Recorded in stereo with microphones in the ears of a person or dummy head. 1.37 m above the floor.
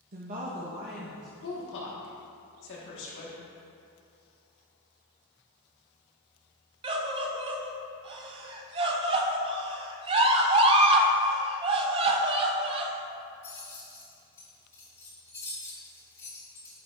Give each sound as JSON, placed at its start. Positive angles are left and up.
{"t": 0.1, "sound": "a woman speaking", "side_deg": -45, "distance_m": 0.8}
{"t": 1.4, "sound": "a woman speaking", "side_deg": 60, "distance_m": 1.4}
{"t": 6.8, "sound": "a scream", "side_deg": -30, "distance_m": 0.5}
{"t": 13.4, "sound": "keys jangling", "side_deg": 20, "distance_m": 2.0}